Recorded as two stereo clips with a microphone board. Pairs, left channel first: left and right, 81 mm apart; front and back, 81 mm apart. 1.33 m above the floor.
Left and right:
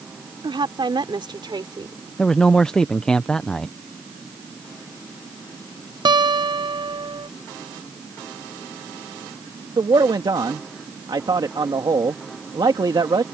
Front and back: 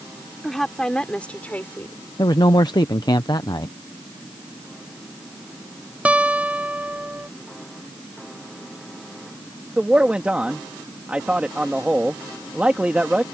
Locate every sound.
0.4 s a woman speaking: 90° right; by 1.9 s 65° right
2.2 s a man speaking: 10° left
6.0 s a guitar: 110° right
9.8 s a man speaking: 105° right